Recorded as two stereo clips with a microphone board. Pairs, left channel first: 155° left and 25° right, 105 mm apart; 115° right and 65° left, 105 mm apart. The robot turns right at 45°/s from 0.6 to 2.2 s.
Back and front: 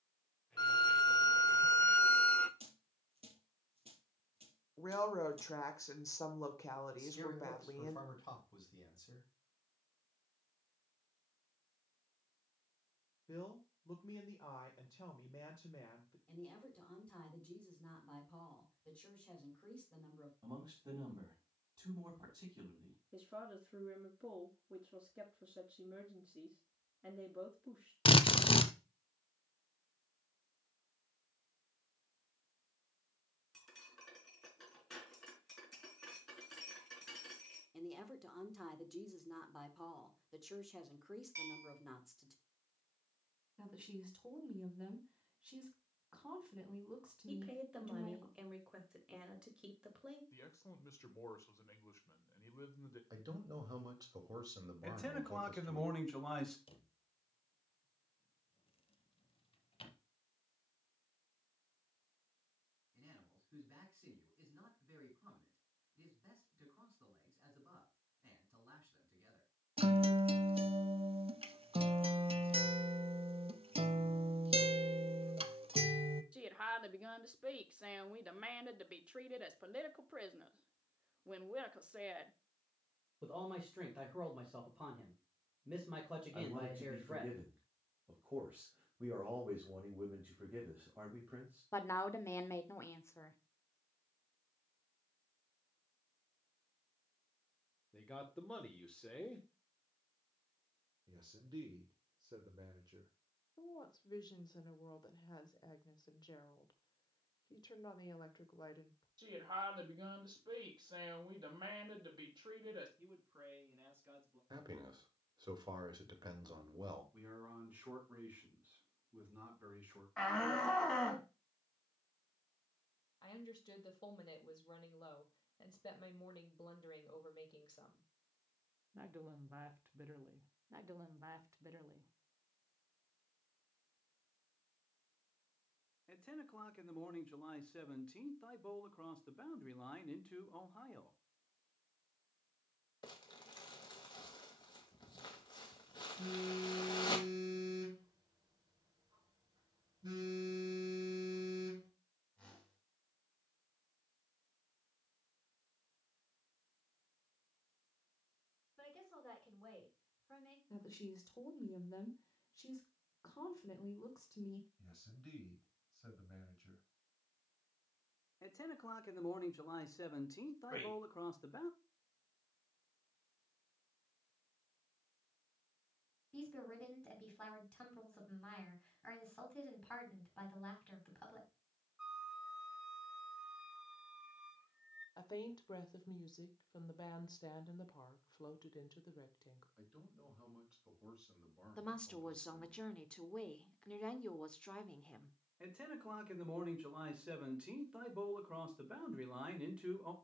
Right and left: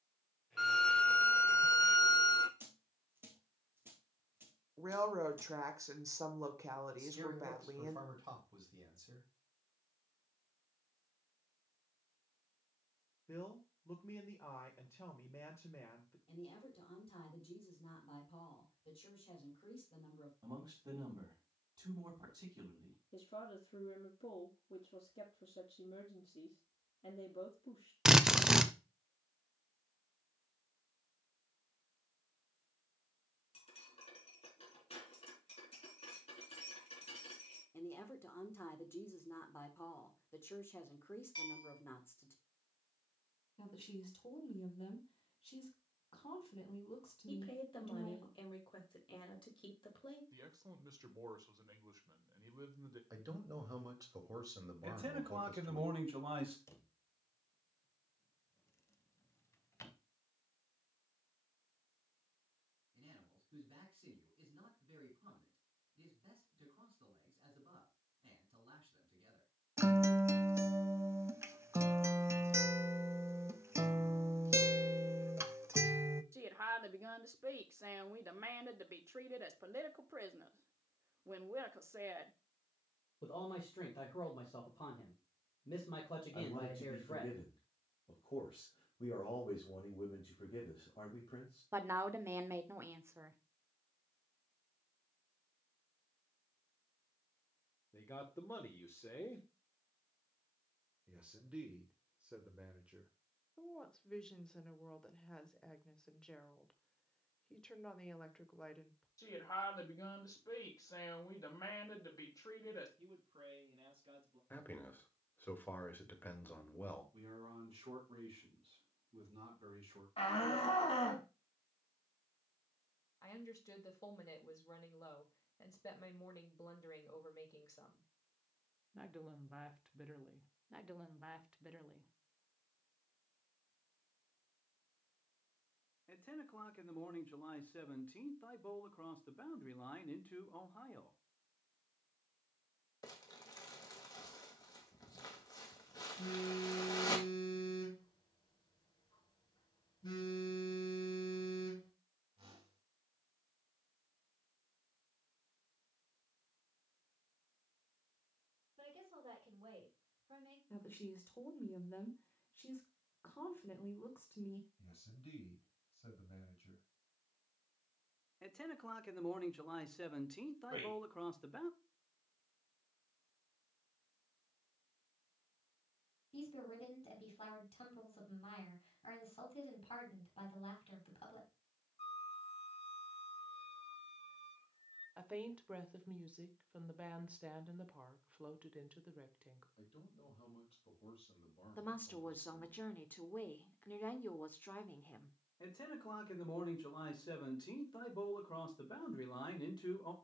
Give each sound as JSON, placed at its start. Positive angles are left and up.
{"t": 0.6, "sound": "a violin", "azimuth_deg": 155, "distance_m": 0.7}
{"t": 2.6, "sound": "a dropped coin", "azimuth_deg": 0, "distance_m": 1.7}
{"t": 4.8, "sound": "a woman speaking", "azimuth_deg": 110, "distance_m": 1.4}
{"t": 7.0, "sound": "a man speaking", "azimuth_deg": 110, "distance_m": 3.0}
{"t": 13.3, "sound": "a man speaking", "azimuth_deg": -160, "distance_m": 1.5}
{"t": 16.3, "sound": "a woman speaking", "azimuth_deg": -125, "distance_m": 4.0}
{"t": 20.4, "sound": "a man speaking", "azimuth_deg": 35, "distance_m": 3.5}
{"t": 23.1, "sound": "a woman speaking", "azimuth_deg": -100, "distance_m": 5.0}
{"t": 28.1, "sound": "a drill", "azimuth_deg": 150, "distance_m": 0.7}
{"t": 33.5, "sound": "cutlery clinking", "azimuth_deg": -115, "distance_m": 3.5}
{"t": 37.7, "sound": "a woman speaking", "azimuth_deg": -105, "distance_m": 1.3}
{"t": 41.4, "sound": "a bell", "azimuth_deg": -80, "distance_m": 3.0}
{"t": 43.6, "sound": "a woman speaking", "azimuth_deg": -100, "distance_m": 3.0}
{"t": 47.3, "sound": "a woman speaking", "azimuth_deg": -100, "distance_m": 2.0}
{"t": 50.3, "sound": "a man speaking", "azimuth_deg": 105, "distance_m": 1.5}
{"t": 53.1, "sound": "a man speaking", "azimuth_deg": 20, "distance_m": 2.0}
{"t": 54.8, "sound": "a man speaking", "azimuth_deg": 70, "distance_m": 2.0}
{"t": 56.7, "sound": "a drawer", "azimuth_deg": -175, "distance_m": 0.9}
{"t": 62.9, "sound": "a man speaking", "azimuth_deg": 55, "distance_m": 6.0}
{"t": 69.8, "sound": "a guitar", "azimuth_deg": 5, "distance_m": 0.6}
{"t": 76.3, "sound": "a woman speaking", "azimuth_deg": 45, "distance_m": 0.9}
{"t": 83.2, "sound": "a man speaking", "azimuth_deg": -100, "distance_m": 1.9}
{"t": 86.3, "sound": "a man speaking", "azimuth_deg": -95, "distance_m": 2.0}
{"t": 91.7, "sound": "a woman speaking", "azimuth_deg": 115, "distance_m": 1.0}
{"t": 97.9, "sound": "a man speaking", "azimuth_deg": -130, "distance_m": 1.2}
{"t": 101.1, "sound": "a man speaking", "azimuth_deg": -5, "distance_m": 1.3}
{"t": 103.6, "sound": "a woman speaking", "azimuth_deg": 170, "distance_m": 1.2}
{"t": 109.2, "sound": "a woman speaking", "azimuth_deg": -60, "distance_m": 2.5}
{"t": 113.0, "sound": "a man speaking", "azimuth_deg": 45, "distance_m": 4.0}
{"t": 114.5, "sound": "a man speaking", "azimuth_deg": -50, "distance_m": 1.9}
{"t": 117.1, "sound": "a man speaking", "azimuth_deg": 50, "distance_m": 4.0}
{"t": 120.2, "sound": "a shout", "azimuth_deg": -120, "distance_m": 3.0}
{"t": 123.2, "sound": "a woman speaking", "azimuth_deg": -160, "distance_m": 1.6}
{"t": 128.9, "sound": "a woman speaking", "azimuth_deg": -5, "distance_m": 0.8}
{"t": 130.7, "sound": "a woman speaking", "azimuth_deg": -5, "distance_m": 1.0}
{"t": 136.1, "sound": "a man speaking", "azimuth_deg": -145, "distance_m": 1.0}
{"t": 143.0, "sound": "crumpling", "azimuth_deg": -160, "distance_m": 1.5}
{"t": 146.2, "sound": "a phone buzzing", "azimuth_deg": -70, "distance_m": 5.0}
{"t": 152.4, "sound": "a whoosh", "azimuth_deg": 80, "distance_m": 4.0}
{"t": 158.8, "sound": "a woman speaking", "azimuth_deg": 75, "distance_m": 5.0}
{"t": 160.7, "sound": "a woman speaking", "azimuth_deg": -170, "distance_m": 1.5}
{"t": 164.8, "sound": "a man speaking", "azimuth_deg": -115, "distance_m": 6.0}
{"t": 168.4, "sound": "a man speaking", "azimuth_deg": 165, "distance_m": 0.8}
{"t": 170.7, "sound": "a man speaking", "azimuth_deg": 95, "distance_m": 4.5}
{"t": 176.3, "sound": "a woman speaking", "azimuth_deg": -120, "distance_m": 5.0}
{"t": 182.0, "sound": "a flute", "azimuth_deg": -105, "distance_m": 0.8}
{"t": 185.2, "sound": "a woman speaking", "azimuth_deg": 140, "distance_m": 1.2}
{"t": 189.8, "sound": "a man speaking", "azimuth_deg": -105, "distance_m": 5.0}
{"t": 191.8, "sound": "a woman speaking", "azimuth_deg": -140, "distance_m": 1.0}
{"t": 195.6, "sound": "a man speaking", "azimuth_deg": -95, "distance_m": 1.7}